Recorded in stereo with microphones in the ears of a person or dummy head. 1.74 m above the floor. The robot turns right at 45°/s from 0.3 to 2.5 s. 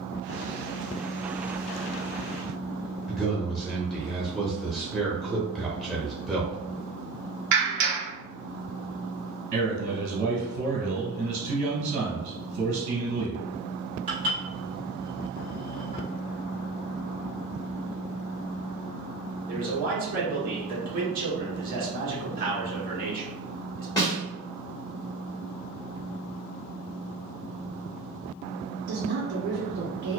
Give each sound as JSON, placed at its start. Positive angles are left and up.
{"t": 3.1, "sound": "a man speaking", "side_deg": 0, "distance_m": 0.9}
{"t": 7.5, "sound": "a clap", "side_deg": -50, "distance_m": 0.9}
{"t": 9.5, "sound": "a man speaking", "side_deg": -70, "distance_m": 1.6}
{"t": 14.1, "sound": "dishes clattering", "side_deg": -25, "distance_m": 1.2}
{"t": 19.5, "sound": "a man speaking", "side_deg": -45, "distance_m": 1.2}
{"t": 24.0, "sound": "a snare drum", "side_deg": 20, "distance_m": 1.0}
{"t": 28.9, "sound": "a woman speaking", "side_deg": -55, "distance_m": 0.6}